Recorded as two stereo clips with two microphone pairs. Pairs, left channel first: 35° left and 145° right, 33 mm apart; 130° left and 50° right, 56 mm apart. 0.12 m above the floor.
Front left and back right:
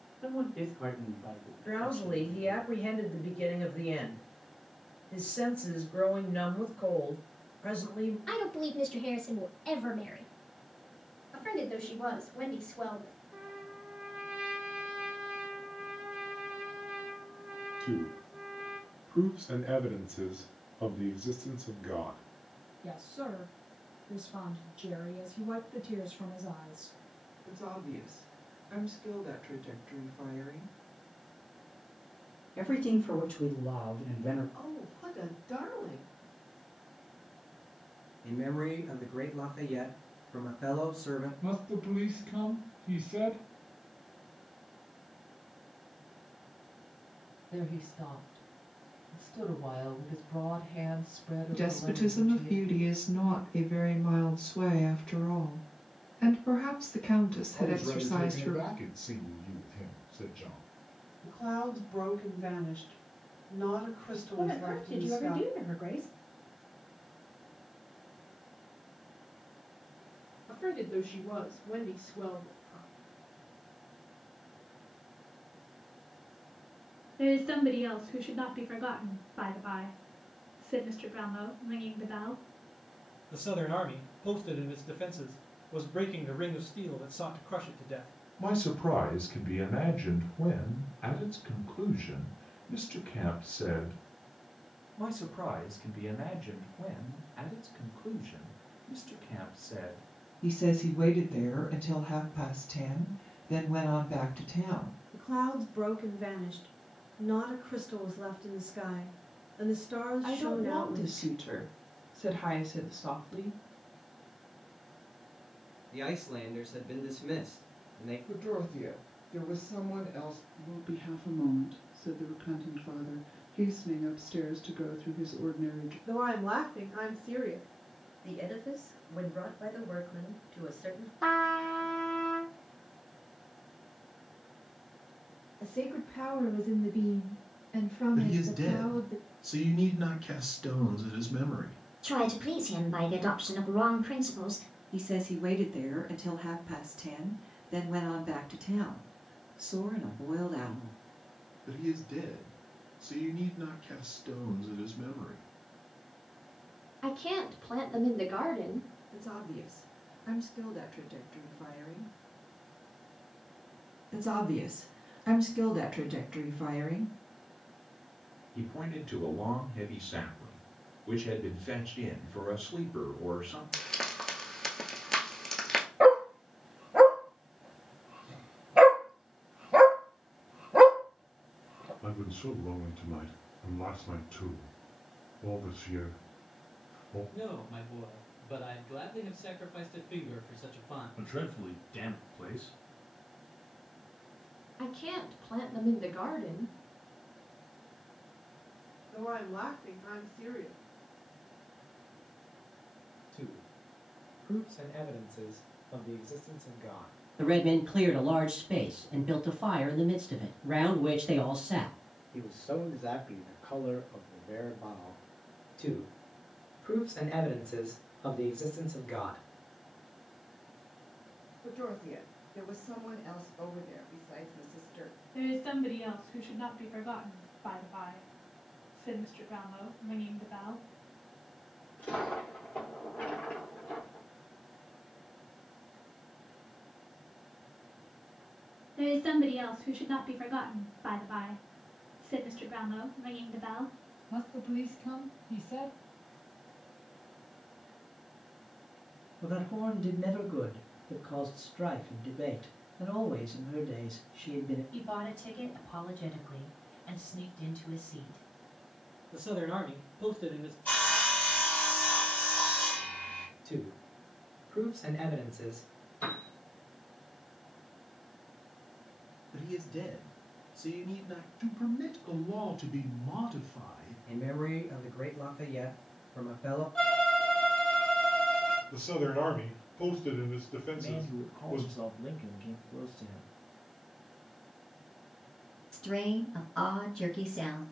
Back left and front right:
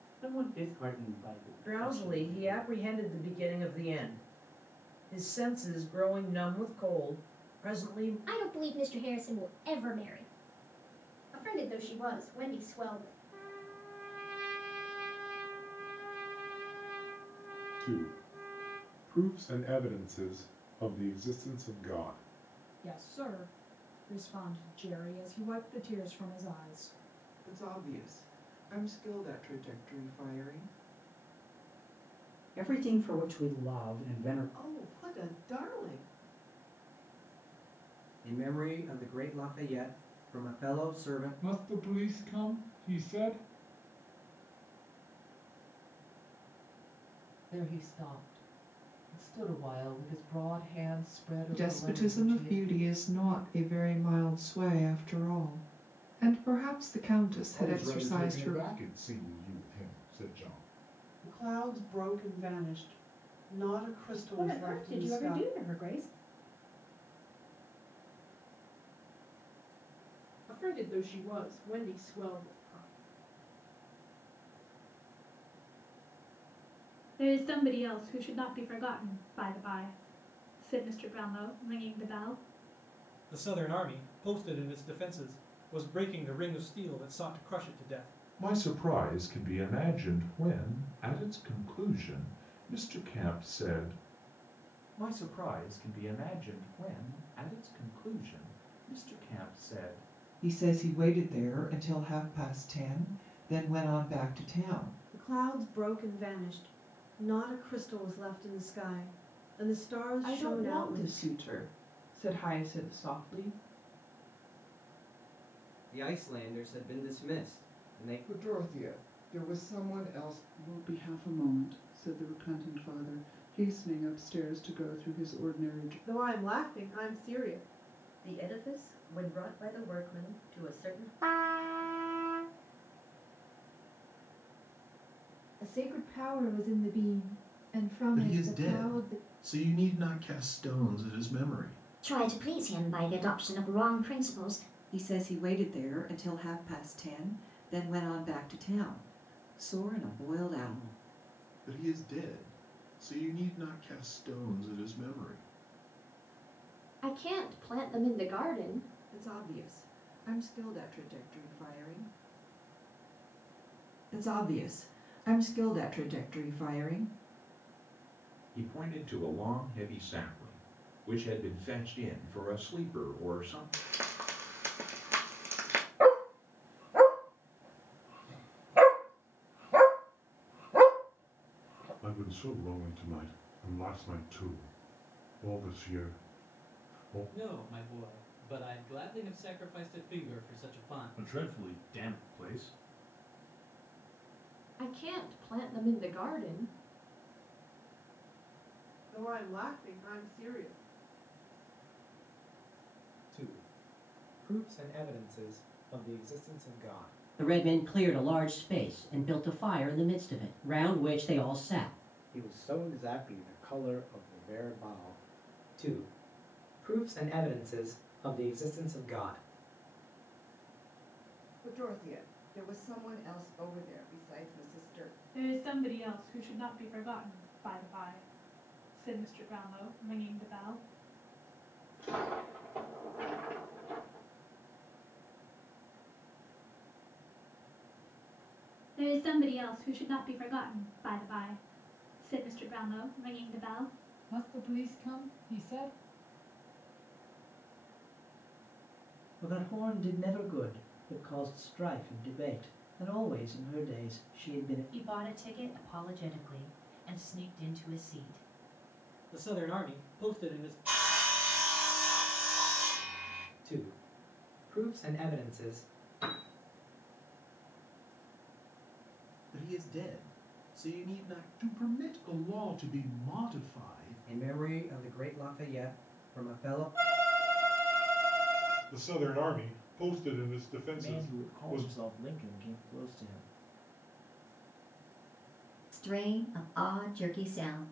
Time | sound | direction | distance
0.2 | a man speaking | 60° right | 1.3 m
1.6 | a woman speaking | 15° left | 1.9 m
8.3 | a woman speaking | 5° right | 1.9 m
11.3 | a woman speaking | 20° right | 2.5 m
13.3 | a trumpet | 120° right | 1.0 m
17.8 | a man speaking | straight behind | 1.4 m
22.8 | a woman speaking | 175° right | 1.8 m
27.4 | a woman speaking | 140° right | 1.5 m
32.6 | a man speaking | 15° left | 2.5 m
34.5 | a woman speaking | 30° left | 1.5 m
38.2 | a man speaking | 40° right | 2 m
41.4 | a man speaking | 120° right | 1.6 m
47.5 | a woman speaking | 10° left | 3 m
51.5 | a woman speaking | 5° left | 1.9 m
57.5 | a man speaking | 30° right | 1.8 m
61.2 | a woman speaking | 10° left | 2.5 m
64.4 | a woman speaking | 10° right | 2 m
70.5 | a woman speaking | 20° left | 2.5 m
77.2 | a woman speaking | 160° right | 1.2 m
83.3 | a man speaking | 30° left | 2.0 m
88.4 | a man speaking | 20° left | 2 m
95.0 | a man speaking | 120° left | 1.4 m
100.4 | a woman speaking | 25° left | 2 m
105.1 | a woman speaking | 115° right | 1.4 m
110.2 | a woman speaking | 120° left | 1.2 m
115.9 | a man speaking | 135° left | 1.6 m
118.3 | a woman speaking | 30° left | 2 m
120.6 | a woman speaking | 165° right | 1.4 m
126.1 | a woman speaking | straight behind | 1.1 m
128.2 | a woman speaking | 125° left | 1.3 m
131.2 | a trumpet | 45° right | 0.8 m
135.6 | a woman speaking | 5° left | 2 m
138.2 | a man speaking | 75° right | 1.1 m
142.0 | a woman speaking | 110° right | 1.4 m
144.9 | a woman speaking | 160° right | 1.2 m
151.7 | a man speaking | 160° right | 1.2 m
157.0 | a woman speaking | 5° right | 1.5 m
159.1 | a woman speaking | 15° right | 1.1 m
164.1 | a woman speaking | 110° right | 1.7 m
168.6 | a man speaking | 30° right | 1.4 m
173.7 | frying | 35° right | 0.6 m
176.0 | a dog barking | 85° right | 0.9 m
182.0 | a man speaking | 35° left | 1.1 m
187.3 | a man speaking | 15° right | 2.5 m
191.2 | a man speaking | 20° right | 3 m
194.8 | a woman speaking | 30° right | 1.1 m
199.1 | a woman speaking | 10° left | 1.4 m
203.3 | a man speaking | 5° right | 3 m
207.4 | a man speaking | 175° right | 1.5 m
212.3 | a man speaking | 5° right | 2.5 m
215.8 | a man speaking | 20° left | 1.4 m
221.6 | a woman speaking | 5° left | 2.5 m
225.3 | a woman speaking | 5° left | 3 m
232.0 | a dropped coin | straight ahead | 2.0 m
239.0 | a woman speaking | 160° right | 1.4 m
244.3 | a man speaking | 5° left | 3 m
249.4 | a man speaking | 100° left | 1.8 m
254.9 | a woman speaking | 5° left | 3 m
259.3 | a man speaking | 160° right | 1.1 m
260.9 | sawing | 5° left | 2 m
263.6 | a man speaking | 50° right | 1.6 m
266.2 | a piano | 5° left | 2.5 m
269.5 | a man speaking | 5° left | 1.1 m
271.6 | a man speaking | 70° right | 1.0 m
274.3 | a man speaking | 15° left | 1.9 m
276.9 | a violin | 20° right | 1.0 m
278.9 | a man speaking | 15° left | 2.5 m
280.9 | a man speaking | straight ahead | 2 m
285.9 | a woman speaking | 75° left | 1.6 m